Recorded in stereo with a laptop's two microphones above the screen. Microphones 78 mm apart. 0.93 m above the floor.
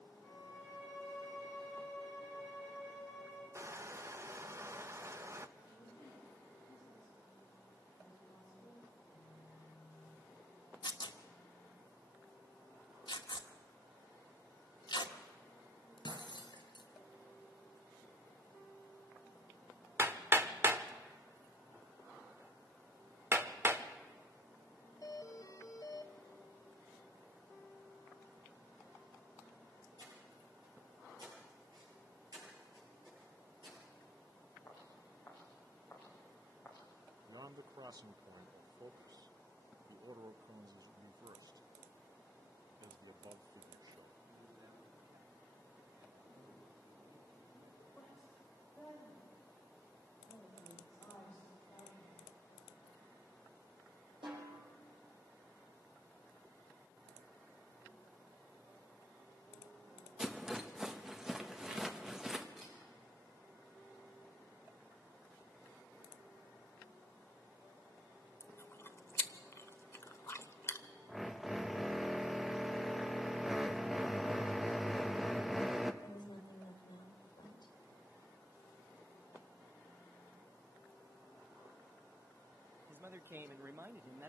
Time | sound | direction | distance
0.2 | a violin | 5° right (ahead or behind) | 7 m
3.5 | crushing | 40° right (ahead or behind) | 0.7 m
5.6 | a woman speaking | 10° left (ahead or behind) | 10 m
8.9 | a phone buzzing | 65° left (ahead or behind) | 4 m
10.8 | tearing paper | 85° left | 1.2 m
16.0 | breaking glass | 75° left (ahead or behind) | 3 m
20.0 | hammering | 35° right (ahead or behind) | 0.8 m
25.0 | a doorbell | 50° left (ahead or behind) | 1.2 m
30.0 | breathing | 60° right (ahead or behind) | 8 m
34.7 | footsteps | 20° left (ahead or behind) | 5.5 m
37.3 | a man speaking | 60° right (ahead or behind) | 0.5 m
44.3 | a man speaking | 65° right (ahead or behind) | 5.5 m
48.0 | a woman speaking | 5° left (ahead or behind) | 3.5 m
54.2 | a snare drum | 75° right (ahead or behind) | 6 m
60.2 | a rattle | 10° right (ahead or behind) | 1.2 m
62.6 | a camera shutter | centre (ahead or behind) | 6 m
68.4 | chewing | 35° left (ahead or behind) | 0.7 m
71.1 | a drill | 5° right (ahead or behind) | 0.7 m
76.0 | a woman speaking | 70° left (ahead or behind) | 3 m
82.9 | a man speaking | 30° right (ahead or behind) | 0.5 m